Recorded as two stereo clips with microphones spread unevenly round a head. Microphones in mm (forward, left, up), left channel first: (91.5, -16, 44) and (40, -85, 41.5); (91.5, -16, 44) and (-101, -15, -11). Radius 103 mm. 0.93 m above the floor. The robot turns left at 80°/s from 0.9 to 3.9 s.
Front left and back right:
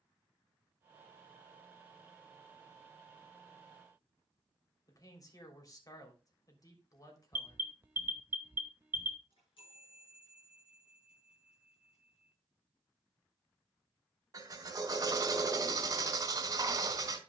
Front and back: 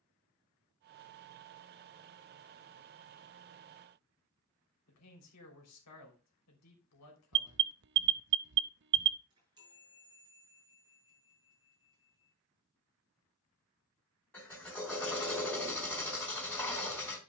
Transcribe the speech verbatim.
The panes here were scarlet, a deep blood color.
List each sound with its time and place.
4.9 s a man speaking: 10° left, 3 m
7.3 s an alarm: 160° left, 0.5 m
9.3 s a chime: 110° left, 7.5 m
14.3 s a drill: 80° right, 3 m